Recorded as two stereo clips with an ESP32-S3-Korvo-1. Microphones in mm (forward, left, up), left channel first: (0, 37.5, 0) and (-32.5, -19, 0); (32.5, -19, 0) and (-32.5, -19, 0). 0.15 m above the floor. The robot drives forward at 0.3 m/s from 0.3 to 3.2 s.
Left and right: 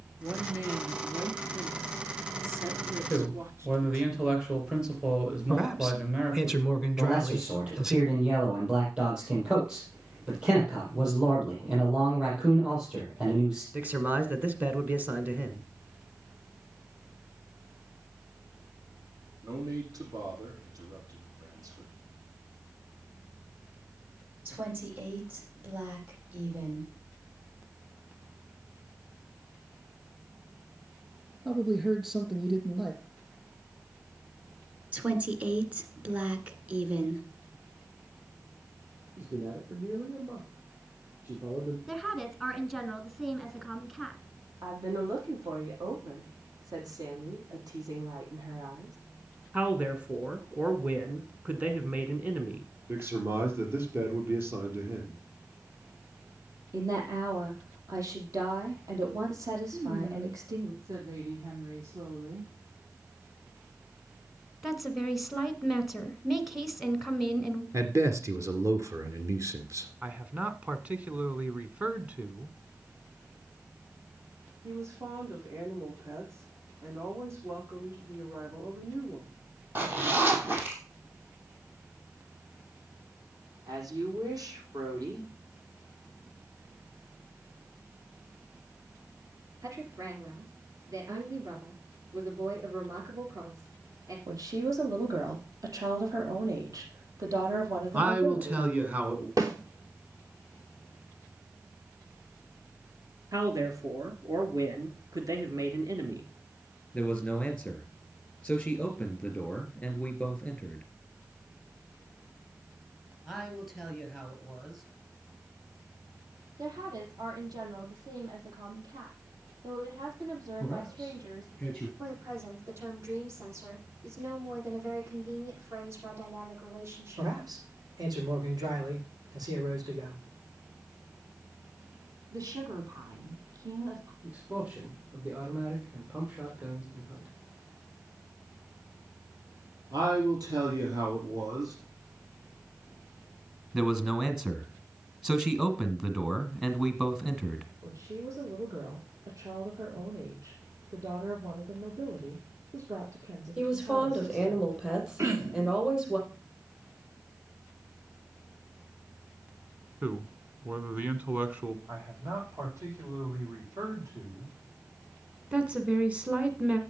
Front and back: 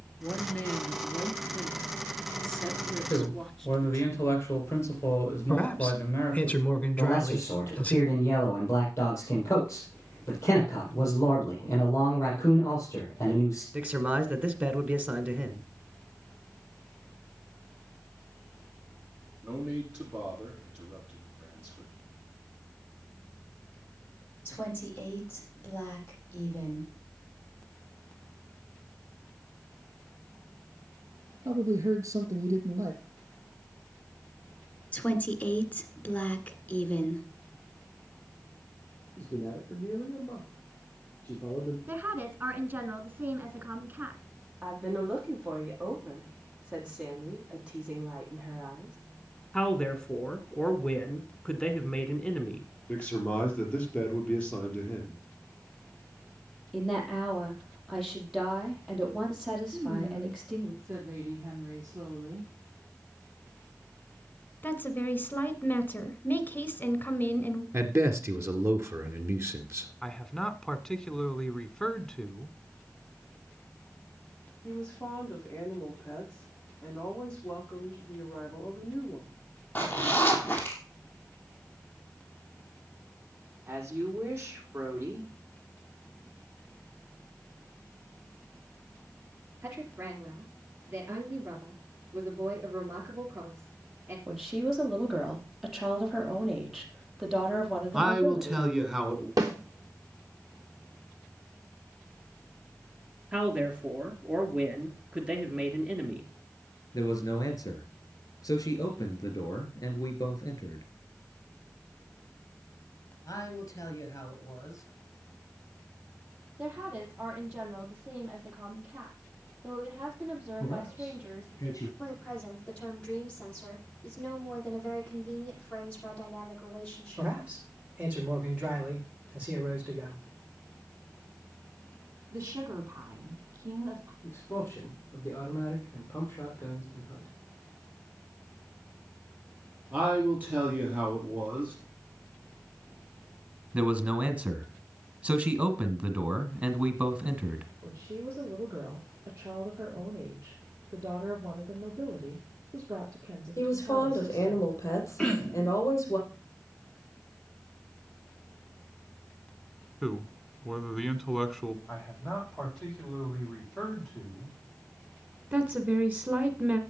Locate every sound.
0.2 s a woman speaking: 60° right, 2 m; by 4.1 s 85° right, 1.9 m
3.1 s a man speaking: 45° right, 4 m
5.5 s a man speaking: 45° right, 1.1 m
7.0 s a man speaking: 45° right, 5.5 m
13.7 s a man speaking: 145° right, 1.5 m
19.4 s a man speaking: 110° right, 6 m
24.4 s a woman speaking: 55° right, 7.5 m
31.4 s a man speaking: 155° left, 2.5 m
34.9 s a woman speaking: 60° right, 1.8 m
39.2 s a man speaking: 60° right, 3 m
41.9 s a woman speaking: 155° left, 1.8 m
44.6 s a woman speaking: 105° right, 6.5 m
49.5 s a man speaking: 70° right, 1.4 m
52.9 s a man speaking: 70° right, 4 m
56.7 s a woman speaking: 90° right, 5 m
59.7 s a woman speaking: 125° right, 2.5 m
64.6 s a woman speaking: 30° right, 1.3 m
67.7 s a man speaking: 140° right, 2.5 m
70.0 s a man speaking: 75° right, 1.1 m
74.6 s a woman speaking: 75° right, 7 m
79.8 s a zipper: 60° right, 2.5 m
83.7 s a woman speaking: 125° right, 6 m
89.6 s a woman speaking: 130° right, 3 m
94.3 s a woman speaking: 95° right, 4 m
97.9 s a man speaking: 105° right, 1.8 m
99.4 s a snare drum: 150° right, 3.5 m
103.3 s a man speaking: 110° right, 3.5 m
106.9 s a man speaking: 15° right, 3.5 m
113.2 s a man speaking: 30° right, 3.5 m
116.6 s a woman speaking: 110° right, 6 m
120.6 s a man speaking: 20° right, 2 m
122.0 s a woman speaking: 70° right, 7.5 m
127.2 s a man speaking: 110° right, 7 m
132.3 s a woman speaking: 140° right, 5 m
134.2 s a man speaking: 55° right, 4.5 m
139.9 s a man speaking: 115° right, 4.5 m
143.7 s a man speaking: 165° left, 1.7 m
147.8 s a woman speaking: 135° right, 4 m
153.6 s a woman speaking: 40° right, 4.5 m
155.2 s throat clearing: 75° right, 3 m
160.0 s a man speaking: 95° right, 1.2 m
161.9 s a man speaking: 80° right, 8 m
165.5 s a woman speaking: 160° right, 1.2 m